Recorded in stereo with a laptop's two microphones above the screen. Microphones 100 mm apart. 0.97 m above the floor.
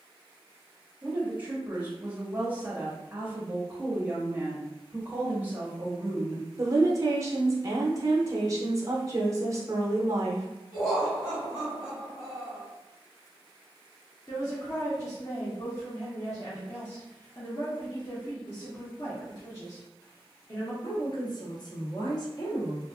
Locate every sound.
1.0 s a woman speaking: 15° right (ahead or behind), 0.8 m
6.6 s a woman speaking: 30° right (ahead or behind), 0.6 m
10.7 s laughter: 65° left (ahead or behind), 1.8 m
14.3 s a woman speaking: 35° left (ahead or behind), 1.1 m
20.8 s a woman speaking: 45° left (ahead or behind), 0.9 m